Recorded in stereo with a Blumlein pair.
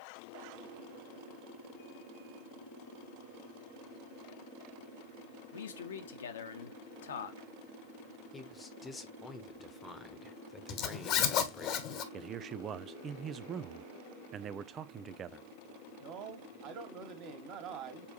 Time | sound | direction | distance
5.5 | a man speaking | 65° left | 1.3 m
8.3 | a man speaking | 15° left | 1.3 m
10.7 | a zipper | 35° left | 1.3 m
12.1 | a man speaking | 25° right | 0.7 m
16.0 | a man speaking | 40° right | 2.0 m